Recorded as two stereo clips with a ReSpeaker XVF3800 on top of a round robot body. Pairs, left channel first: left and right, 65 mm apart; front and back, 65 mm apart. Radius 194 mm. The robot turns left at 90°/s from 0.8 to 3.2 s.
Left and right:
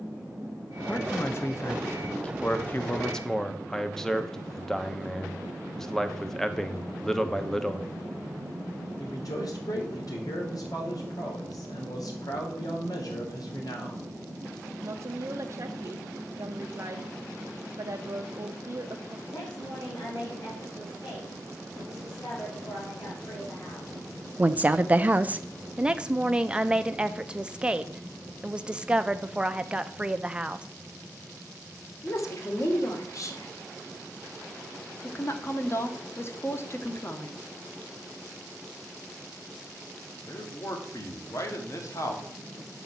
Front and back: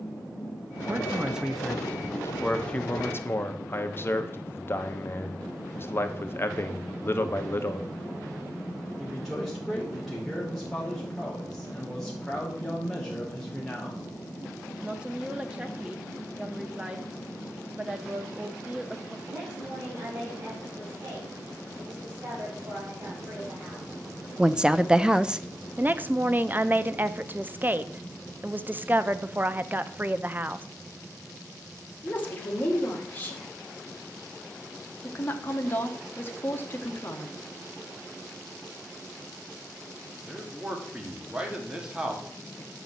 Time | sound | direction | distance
0.8 | a man speaking | 155° left | 0.9 m
2.4 | a man speaking | 85° left | 1.2 m
9.0 | a man speaking | 90° left | 2.5 m
14.8 | a woman speaking | 105° right | 0.9 m
19.3 | a woman speaking | 135° left | 5 m
24.4 | a woman speaking | 115° right | 0.7 m
25.8 | a woman speaking | 150° right | 0.8 m
32.0 | a woman speaking | 60° left | 2.5 m
35.0 | a woman speaking | 50° left | 1.4 m
40.2 | a man speaking | 105° left | 1.8 m